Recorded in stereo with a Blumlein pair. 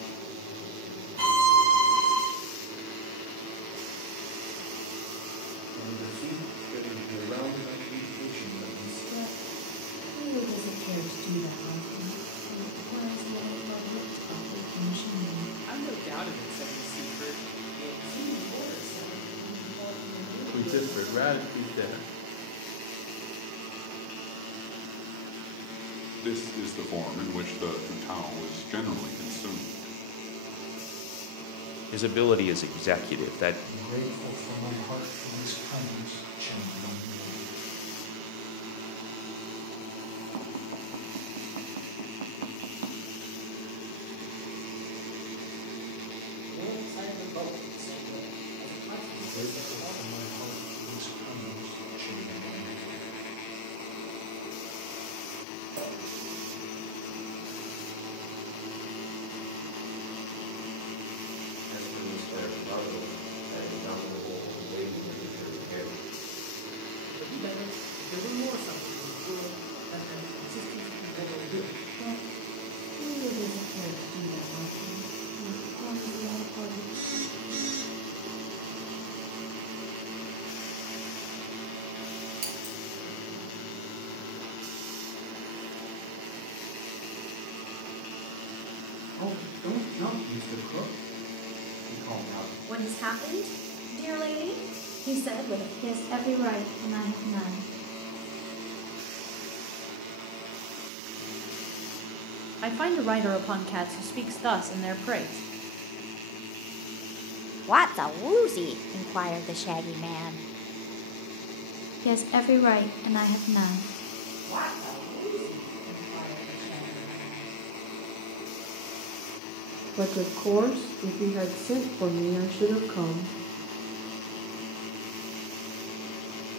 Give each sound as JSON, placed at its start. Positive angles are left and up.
{"t": 1.2, "sound": "a violin", "azimuth_deg": -55, "distance_m": 4.5}
{"t": 5.8, "sound": "a man speaking", "azimuth_deg": -45, "distance_m": 3.5}
{"t": 9.1, "sound": "a woman speaking", "azimuth_deg": 55, "distance_m": 1.6}
{"t": 15.7, "sound": "a man speaking", "azimuth_deg": 0, "distance_m": 2.5}
{"t": 18.0, "sound": "a woman speaking", "azimuth_deg": -65, "distance_m": 4.0}
{"t": 20.5, "sound": "a man speaking", "azimuth_deg": 60, "distance_m": 1.1}
{"t": 26.2, "sound": "a man speaking", "azimuth_deg": 20, "distance_m": 1.8}
{"t": 31.9, "sound": "a man speaking", "azimuth_deg": 45, "distance_m": 0.7}
{"t": 33.6, "sound": "a man speaking", "azimuth_deg": -65, "distance_m": 5.5}
{"t": 40.3, "sound": "tapping", "azimuth_deg": -60, "distance_m": 0.8}
{"t": 46.5, "sound": "a man speaking", "azimuth_deg": -60, "distance_m": 4.0}
{"t": 49.1, "sound": "a man speaking", "azimuth_deg": -50, "distance_m": 4.0}
{"t": 55.8, "sound": "a clink", "azimuth_deg": -60, "distance_m": 3.5}
{"t": 61.7, "sound": "a man speaking", "azimuth_deg": -70, "distance_m": 6.0}
{"t": 67.1, "sound": "a man speaking", "azimuth_deg": -50, "distance_m": 2.5}
{"t": 72.0, "sound": "a woman speaking", "azimuth_deg": -25, "distance_m": 2.0}
{"t": 76.9, "sound": "a phone buzzing", "azimuth_deg": -60, "distance_m": 1.6}
{"t": 82.4, "sound": "scissors", "azimuth_deg": -50, "distance_m": 3.5}
{"t": 89.2, "sound": "a man speaking", "azimuth_deg": -60, "distance_m": 3.0}
{"t": 92.7, "sound": "a woman speaking", "azimuth_deg": -15, "distance_m": 3.0}
{"t": 95.8, "sound": "a woman speaking", "azimuth_deg": -50, "distance_m": 2.5}
{"t": 102.6, "sound": "a woman speaking", "azimuth_deg": -20, "distance_m": 1.3}
{"t": 107.7, "sound": "a woman speaking", "azimuth_deg": 15, "distance_m": 0.6}
{"t": 112.0, "sound": "a woman speaking", "azimuth_deg": 65, "distance_m": 0.6}
{"t": 114.5, "sound": "a woman speaking", "azimuth_deg": -65, "distance_m": 6.0}
{"t": 120.0, "sound": "a woman speaking", "azimuth_deg": -15, "distance_m": 1.2}